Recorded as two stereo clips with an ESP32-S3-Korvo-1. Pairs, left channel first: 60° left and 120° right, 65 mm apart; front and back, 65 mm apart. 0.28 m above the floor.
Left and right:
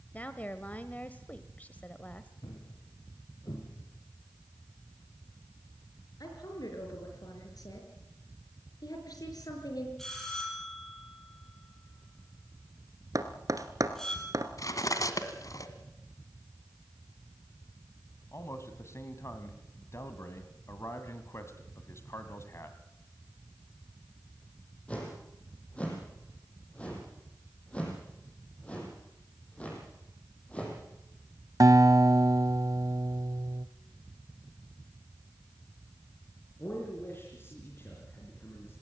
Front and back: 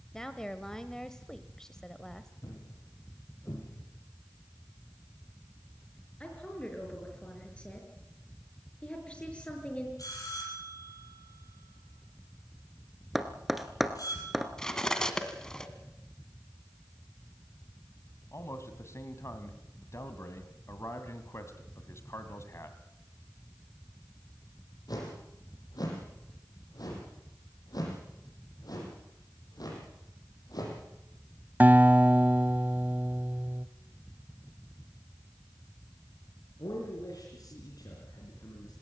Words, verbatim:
Now they are lying there asleep, she said at last. I pondered over what Father had said. He had perceived something in... Almost at the same time, D'Albret arrived in quest of his cardinal's hat.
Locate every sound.
0.1 s a woman speaking: 70° left, 0.9 m
2.4 s a thud: 45° left, 4.5 m
6.2 s a woman speaking: 75° left, 5.5 m
10.0 s a bell: 25° right, 5.5 m
13.2 s tapping: 90° right, 1.4 m
14.6 s cutlery clinking: 80° left, 1.5 m
18.3 s a man speaking: 30° left, 2 m
24.9 s a whoosh: 10° right, 7 m
31.6 s a guitar: 120° right, 0.6 m
36.6 s a man speaking: 10° left, 4.5 m